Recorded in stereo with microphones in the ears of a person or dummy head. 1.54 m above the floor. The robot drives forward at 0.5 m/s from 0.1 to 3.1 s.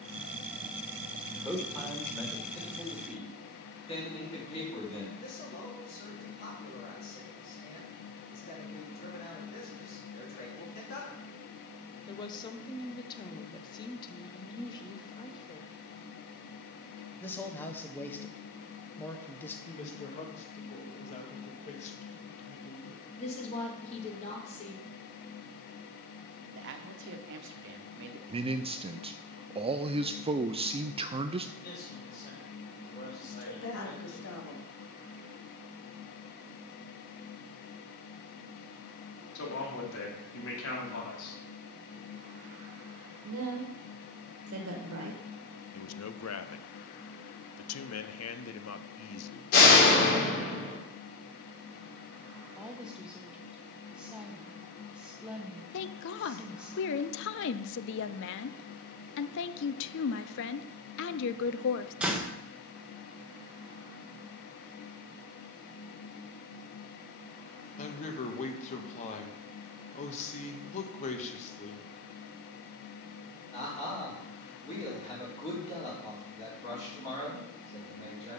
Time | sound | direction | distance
1.4 | a man speaking | 5° left (ahead or behind) | 1.8 m
3.9 | a man speaking | 25° left (ahead or behind) | 3 m
5.2 | a man speaking | 45° left (ahead or behind) | 3 m
12.1 | a woman speaking | 30° left (ahead or behind) | 1.0 m
17.2 | a man speaking | 15° left (ahead or behind) | 1.0 m
19.6 | a woman speaking | 45° left (ahead or behind) | 1.7 m
23.2 | a woman speaking | 45° left (ahead or behind) | 2.5 m
26.6 | a man speaking | 65° right (ahead or behind) | 1.1 m
28.3 | a man speaking | 35° right (ahead or behind) | 0.6 m
31.6 | a man speaking | 50° left (ahead or behind) | 4 m
33.2 | a woman speaking | 75° left (ahead or behind) | 2.0 m
39.4 | a man speaking | 80° left | 3 m
43.2 | a woman speaking | 75° right (ahead or behind) | 1.5 m
45.7 | a man speaking | 80° left | 0.7 m
49.5 | a door slam | 55° left (ahead or behind) | 3.5 m
52.6 | a woman speaking | 5° right (ahead or behind) | 1.2 m
55.7 | a woman speaking | 70° left (ahead or behind) | 0.6 m
62.0 | a door slam | centre (ahead or behind) | 1.1 m
67.8 | a man speaking | 45° left (ahead or behind) | 1.4 m
73.5 | a man speaking | 30° left (ahead or behind) | 3.5 m